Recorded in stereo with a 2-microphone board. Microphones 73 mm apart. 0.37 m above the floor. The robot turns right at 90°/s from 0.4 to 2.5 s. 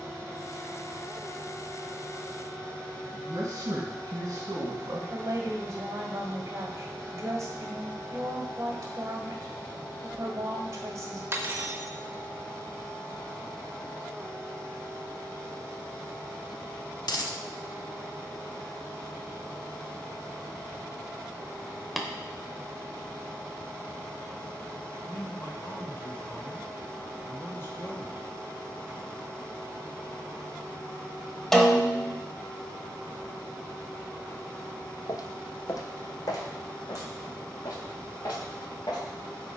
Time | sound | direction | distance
3.0 | a man speaking | 50° right (ahead or behind) | 3 m
5.1 | a woman speaking | 40° right (ahead or behind) | 1.3 m
11.3 | cutlery clinking | 35° right (ahead or behind) | 0.8 m
17.0 | a dropped coin | 70° left (ahead or behind) | 0.7 m
22.0 | tapping | centre (ahead or behind) | 0.8 m
25.1 | a man speaking | 30° left (ahead or behind) | 1.4 m
31.5 | a snare drum | 5° left (ahead or behind) | 1.2 m
35.1 | footsteps | 60° left (ahead or behind) | 0.8 m